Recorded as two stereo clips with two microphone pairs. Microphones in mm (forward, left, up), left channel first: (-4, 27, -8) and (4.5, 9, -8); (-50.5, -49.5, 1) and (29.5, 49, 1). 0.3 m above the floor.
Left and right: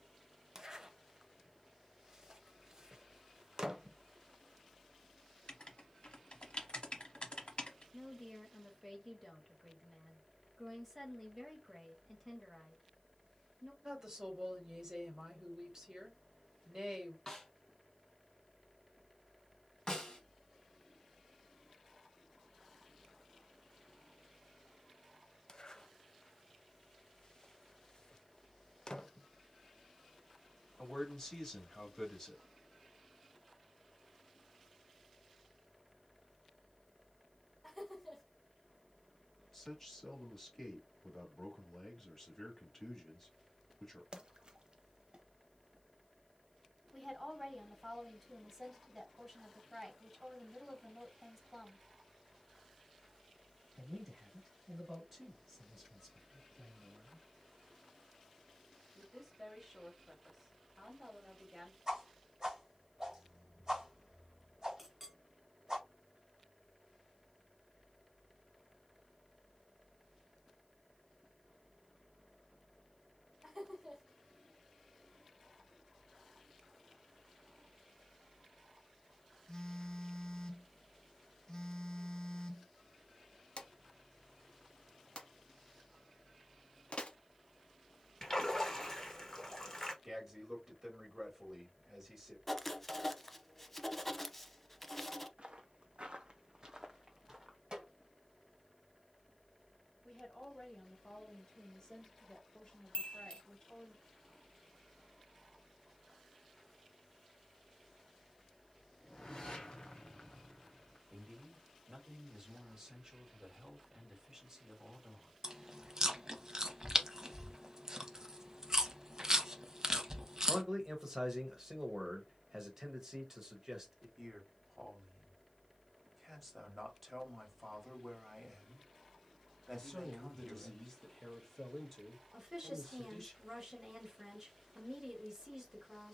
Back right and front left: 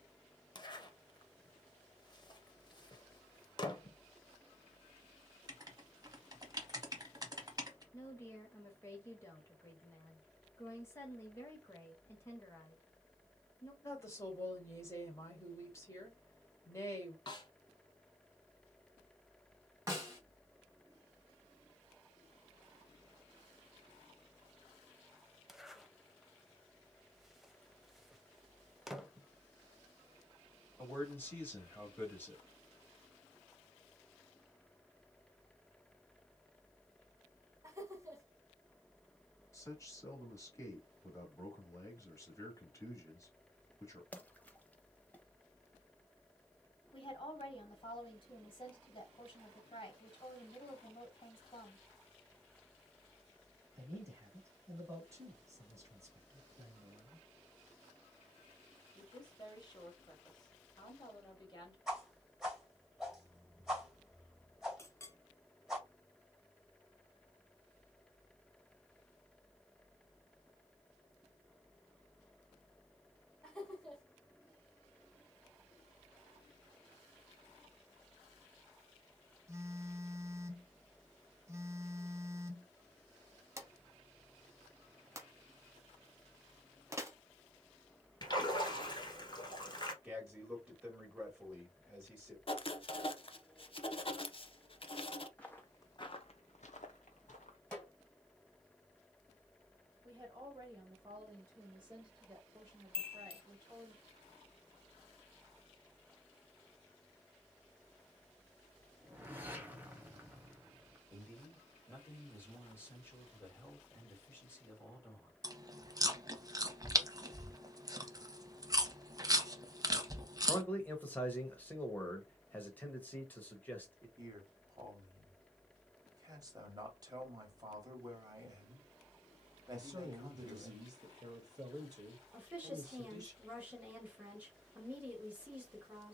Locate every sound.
0.6 s a zipper: 110° right, 0.6 m
5.5 s writing: 110° left, 0.8 m
7.9 s a woman speaking: 165° right, 1.5 m
13.8 s a woman speaking: 85° right, 1.6 m
17.3 s a snare drum: 175° left, 1.0 m
19.9 s a snare drum: 105° left, 1.6 m
25.5 s a zipper: 140° left, 0.6 m
30.8 s a man speaking: 165° left, 1.9 m
37.6 s laughter: 20° left, 1.0 m
39.5 s a man speaking: 175° left, 1.9 m
44.1 s a splash: 60° right, 0.7 m
46.9 s a woman speaking: 155° right, 2 m
53.8 s a man speaking: straight ahead, 1.8 m
59.0 s a woman speaking: 155° right, 1.5 m
61.9 s a whoosh: 35° right, 1.8 m
64.8 s a clink: 150° right, 0.7 m
73.4 s laughter: 55° right, 1.4 m
79.5 s a phone buzzing: 100° left, 0.7 m
83.6 s a drawer: 115° left, 0.7 m
88.2 s a splash: straight behind, 1.2 m
90.0 s a man speaking: 20° right, 1.5 m
92.5 s writing: 170° right, 0.5 m
95.4 s footsteps: 50° right, 0.8 m; by 97.6 s 140° right, 1.2 m
97.7 s a snare drum: 55° right, 2 m
100.0 s a woman speaking: 110° left, 1.6 m
102.9 s a chime: 90° left, 1.1 m
109.0 s a whoosh: 120° left, 0.9 m
111.1 s a man speaking: 85° right, 1.6 m
115.4 s chewing: 10° right, 0.6 m
120.5 s a man speaking: 80° right, 0.9 m
124.2 s a man speaking: 20° left, 1.3 m
129.7 s a man speaking: 45° left, 1.0 m
132.3 s a woman speaking: 10° right, 1.6 m